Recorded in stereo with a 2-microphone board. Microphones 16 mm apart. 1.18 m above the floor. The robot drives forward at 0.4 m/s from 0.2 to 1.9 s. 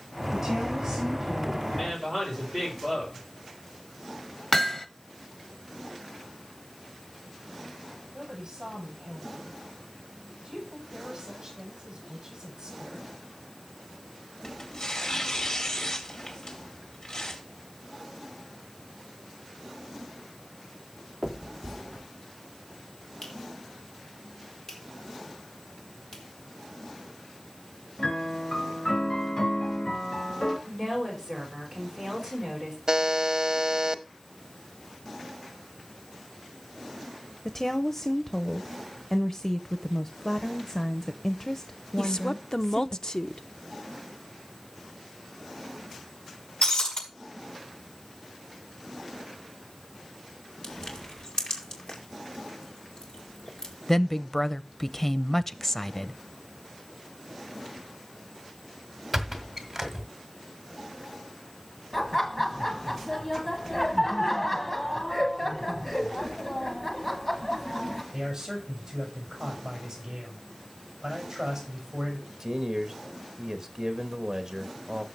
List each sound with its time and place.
0.3 s a woman speaking: 30° right (ahead or behind), 7.5 m; by 1.6 s 25° right (ahead or behind), 8 m
1.7 s a woman speaking: 15° left (ahead or behind), 5.5 m
4.5 s hammering: 40° left (ahead or behind), 0.7 m
8.1 s a woman speaking: 55° right (ahead or behind), 9.5 m
14.4 s tearing paper: 70° left (ahead or behind), 2.5 m
21.2 s a finger snap: 30° left (ahead or behind), 3 m
28.0 s a piano: 70° left (ahead or behind), 3 m
30.7 s a woman speaking: 5° right (ahead or behind), 5.5 m
32.9 s a buzzer: 55° right (ahead or behind), 0.7 m
37.5 s a woman speaking: 35° left (ahead or behind), 0.6 m
42.0 s a woman speaking: 55° left (ahead or behind), 0.6 m
46.6 s breaking glass: 85° left, 5.5 m
50.6 s crushing: 70° left (ahead or behind), 2 m
53.9 s a woman speaking: 35° left (ahead or behind), 0.6 m
59.1 s a squeak: 20° right (ahead or behind), 1.9 m
61.9 s laughter: 45° left (ahead or behind), 1.0 m
68.1 s a man speaking: 30° right (ahead or behind), 6 m
72.3 s a man speaking: 40° right (ahead or behind), 1.2 m